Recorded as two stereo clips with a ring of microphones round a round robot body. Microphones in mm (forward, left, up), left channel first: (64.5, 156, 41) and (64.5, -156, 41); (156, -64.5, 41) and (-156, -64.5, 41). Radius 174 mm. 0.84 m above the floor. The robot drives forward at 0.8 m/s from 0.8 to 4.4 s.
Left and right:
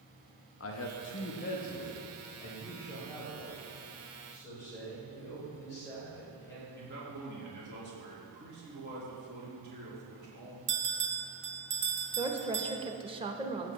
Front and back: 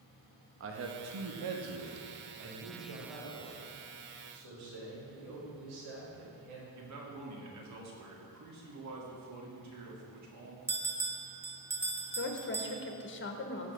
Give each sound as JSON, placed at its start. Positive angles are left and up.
{"t": 0.6, "sound": "a man speaking", "azimuth_deg": 135, "distance_m": 0.8}
{"t": 6.8, "sound": "a man speaking", "azimuth_deg": -150, "distance_m": 2.0}
{"t": 10.7, "sound": "a bell", "azimuth_deg": -100, "distance_m": 1.2}
{"t": 12.2, "sound": "a woman speaking", "azimuth_deg": -25, "distance_m": 1.1}